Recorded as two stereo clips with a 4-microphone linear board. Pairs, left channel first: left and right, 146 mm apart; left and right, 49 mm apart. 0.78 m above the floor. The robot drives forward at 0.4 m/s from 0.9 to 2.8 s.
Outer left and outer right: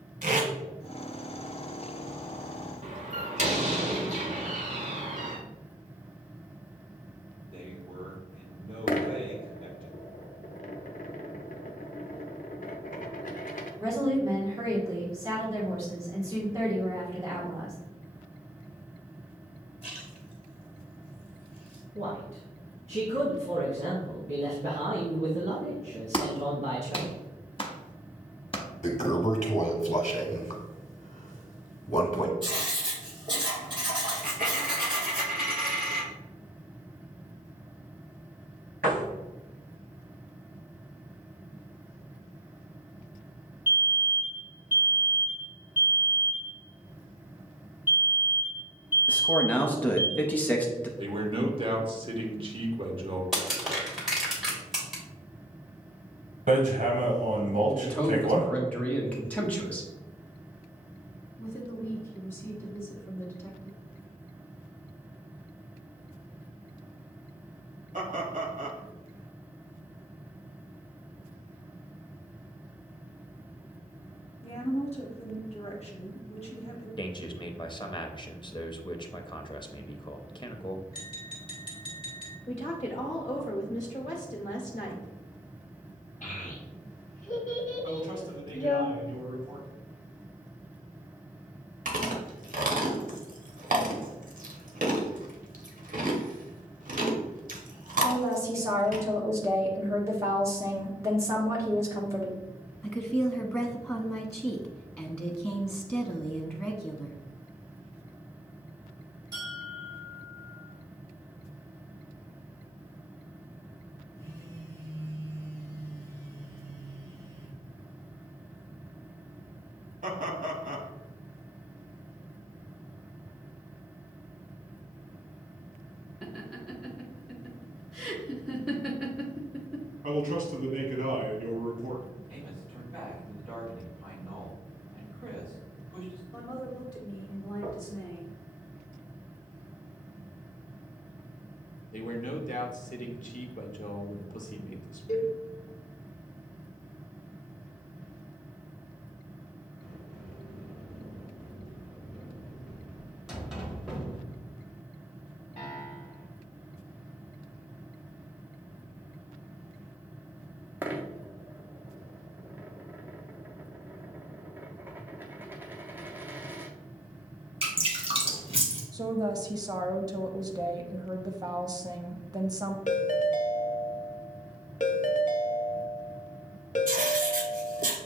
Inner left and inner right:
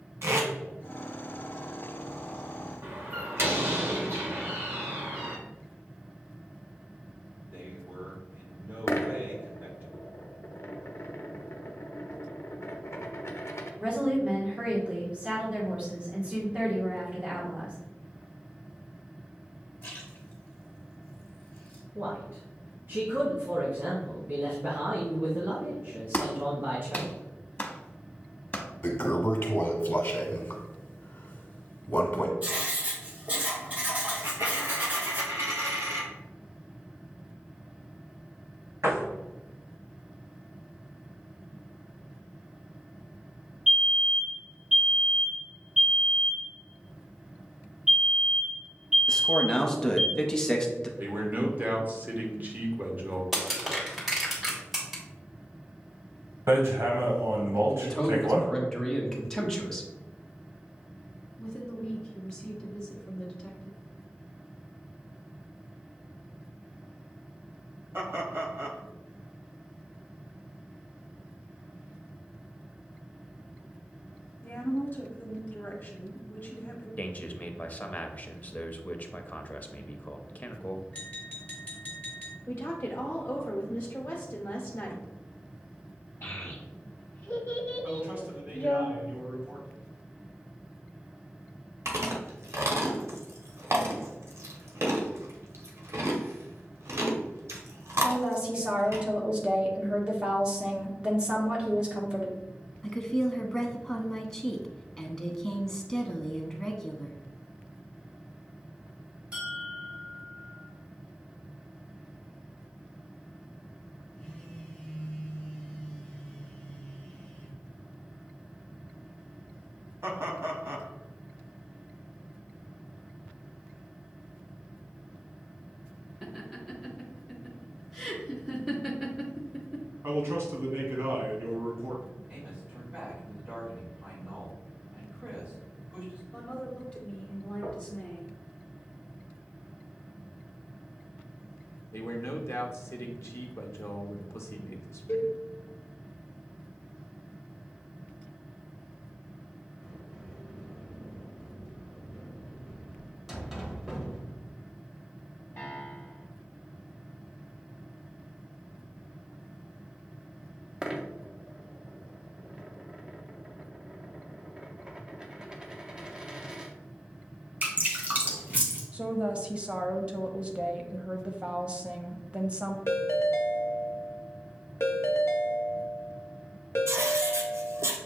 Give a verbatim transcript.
They were in no way connected. Resolute men hurriedly saddled their horses, and soon thirty were after the outlaws. Quite. She could, for example, be left behind with the luggage and sent on by train. The Gerber toilet flushing. One point. The score now stood fifty-six to... They were no doubt sitting cheek by jowl. Sledgehammer on mulch. The tone was peremptory and contemptuous. Within the week, he received a visit from the detective. The animal took them in a direction which you have... Changes made by some actions, those which by contrast may be called mechanical. We talked it all over with Mister Weston last night. I will trust that they yeah. die in your report. At last he sorrowed till it was day, and heard the fowls sing. Then somewhat he was comforted. I could feel her breath upon my cheek, and it came steadily and regular. I will trust to the naked eye in your report. Amos turned back in the darkening pine knoll, and Chris pushed his... My mother looked at me in blank dismay. They were no doubt sitting cheek by jowl when Pussy made this spring. So thus he sorrowed till it was day, and heard the fowls sing. Then some...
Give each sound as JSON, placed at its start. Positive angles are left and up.
{"t": 0.2, "sound": "tape being pulled", "side_deg": -70, "distance_m": 1.8}
{"t": 2.8, "sound": "a door slam", "side_deg": -50, "distance_m": 1.5}
{"t": 7.5, "sound": "a man speaking", "side_deg": -35, "distance_m": 2.0}
{"t": 8.9, "sound": "a dropped coin", "side_deg": 65, "distance_m": 0.5}
{"t": 13.8, "sound": "a woman speaking", "side_deg": -20, "distance_m": 1.4}
{"t": 19.8, "sound": "a splash", "side_deg": 40, "distance_m": 1.4}
{"t": 21.9, "sound": "a man speaking", "side_deg": -50, "distance_m": 1.3}
{"t": 26.1, "sound": "a clap", "side_deg": 40, "distance_m": 0.7}
{"t": 28.8, "sound": "a toilet flushing", "side_deg": 50, "distance_m": 0.9}
{"t": 32.4, "sound": "writing", "side_deg": -30, "distance_m": 1.4}
{"t": 34.2, "sound": "a dropped coin", "side_deg": -85, "distance_m": 1.6}
{"t": 38.8, "sound": "a door slam", "side_deg": -75, "distance_m": 2.5}
{"t": 43.7, "sound": "a fire alarm", "side_deg": -15, "distance_m": 1.7}
{"t": 49.1, "sound": "a man speaking", "side_deg": 10, "distance_m": 0.6}
{"t": 51.0, "sound": "a man speaking", "side_deg": -35, "distance_m": 1.1}
{"t": 53.3, "sound": "crushing", "side_deg": 0, "distance_m": 1.7}
{"t": 56.5, "sound": "hammering", "side_deg": -65, "distance_m": 1.3}
{"t": 57.8, "sound": "a man speaking", "side_deg": 10, "distance_m": 1.1}
{"t": 61.4, "sound": "a woman speaking", "side_deg": 15, "distance_m": 1.4}
{"t": 67.9, "sound": "laughter", "side_deg": -60, "distance_m": 1.6}
{"t": 74.4, "sound": "a woman speaking", "side_deg": 45, "distance_m": 1.1}
{"t": 77.0, "sound": "a man speaking", "side_deg": 35, "distance_m": 0.5}
{"t": 80.9, "sound": "tapping", "side_deg": 30, "distance_m": 1.4}
{"t": 82.5, "sound": "a woman speaking", "side_deg": 45, "distance_m": 0.9}
{"t": 86.2, "sound": "a child speaking", "side_deg": 60, "distance_m": 1.2}
{"t": 87.8, "sound": "a man speaking", "side_deg": -30, "distance_m": 2.5}
{"t": 91.8, "sound": "chewing", "side_deg": -70, "distance_m": 0.8}
{"t": 98.0, "sound": "a woman speaking", "side_deg": -20, "distance_m": 1.3}
{"t": 102.8, "sound": "a woman speaking", "side_deg": 15, "distance_m": 0.7}
{"t": 109.3, "sound": "a bell", "side_deg": -25, "distance_m": 2.0}
{"t": 114.2, "sound": "a phone buzzing", "side_deg": 15, "distance_m": 1.4}
{"t": 120.0, "sound": "laughter", "side_deg": -65, "distance_m": 1.0}
{"t": 126.2, "sound": "laughter", "side_deg": 0, "distance_m": 0.9}
{"t": 130.0, "sound": "a man speaking", "side_deg": -65, "distance_m": 1.1}
{"t": 132.3, "sound": "a man speaking", "side_deg": -40, "distance_m": 2.0}
{"t": 136.3, "sound": "a woman speaking", "side_deg": 25, "distance_m": 1.4}
{"t": 137.6, "sound": "knocking", "side_deg": -35, "distance_m": 2.5}
{"t": 141.9, "sound": "a man speaking", "side_deg": 60, "distance_m": 0.8}
{"t": 145.1, "sound": "a cowbell", "side_deg": 55, "distance_m": 0.7}
{"t": 149.8, "sound": "a sliding door", "side_deg": -5, "distance_m": 1.1}
{"t": 155.6, "sound": "a piano", "side_deg": 45, "distance_m": 1.3}
{"t": 160.8, "sound": "a dropped coin", "side_deg": -15, "distance_m": 0.6}
{"t": 167.6, "sound": "dripping", "side_deg": -35, "distance_m": 1.3}
{"t": 168.9, "sound": "a woman speaking", "side_deg": -25, "distance_m": 0.6}
{"t": 172.9, "sound": "a ringtone", "side_deg": 60, "distance_m": 0.5}
{"t": 176.9, "sound": "writing", "side_deg": -70, "distance_m": 0.7}